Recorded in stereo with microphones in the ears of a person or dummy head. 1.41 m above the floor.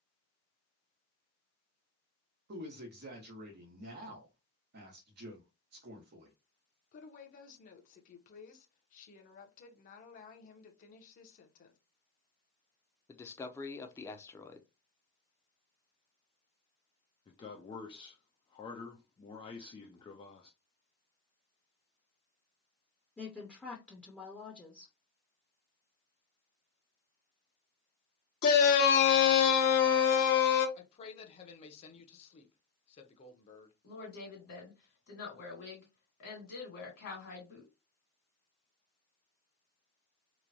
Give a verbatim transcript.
Who is exaggerating now? Asked Joe scornfully. Put away those notes, if you please, she interrupted, not allowing him to finish his sentence. The discovery of the asteroid. It got worse, harder, more icy and crevassed. They've been tracked into my lodges. I pray that heaven may send you to sleep, said the golden bird. Lord David then did not wear a wig and did wear a cowhide boot.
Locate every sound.
2.5 s a man speaking: 50° right (ahead or behind), 0.9 m
6.9 s a woman speaking: 45° left (ahead or behind), 0.8 m
13.1 s a man speaking: 15° left (ahead or behind), 0.5 m
17.2 s a man speaking: 30° left (ahead or behind), 0.6 m
23.2 s a woman speaking: 5° left (ahead or behind), 0.6 m
28.4 s a shout: 55° left (ahead or behind), 1.0 m
30.8 s a man speaking: 30° left (ahead or behind), 0.7 m
33.8 s a woman speaking: 65° left (ahead or behind), 1.7 m